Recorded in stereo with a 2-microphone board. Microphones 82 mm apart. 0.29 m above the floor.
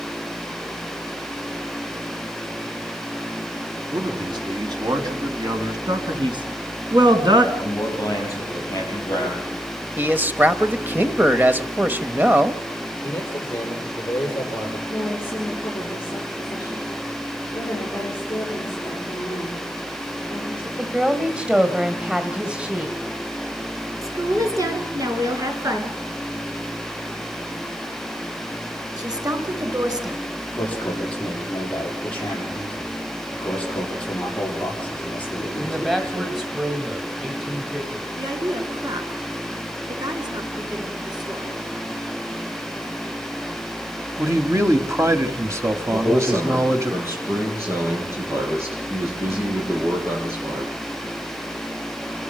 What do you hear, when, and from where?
3.9 s a man speaking: 60° right (ahead or behind), 3.5 m; by 5.8 s 50° right (ahead or behind), 2 m
5.9 s a man speaking: 65° right (ahead or behind), 3 m
7.5 s a man speaking: 40° left (ahead or behind), 7.5 m
10.0 s a man speaking: 25° right (ahead or behind), 1.0 m
13.0 s a man speaking: 30° left (ahead or behind), 6.5 m
14.9 s a woman speaking: 25° left (ahead or behind), 8 m
20.8 s a woman speaking: 10° right (ahead or behind), 1.5 m
24.0 s a woman speaking: 45° right (ahead or behind), 4 m
29.0 s a woman speaking: 45° right (ahead or behind), 3.5 m
30.6 s a man speaking: 15° left (ahead or behind), 8 m
35.6 s a man speaking: 5° right (ahead or behind), 1.7 m
38.2 s a woman speaking: 60° right (ahead or behind), 4 m
44.2 s a man speaking: 40° right (ahead or behind), 1.3 m
45.9 s a man speaking: 30° right (ahead or behind), 7.5 m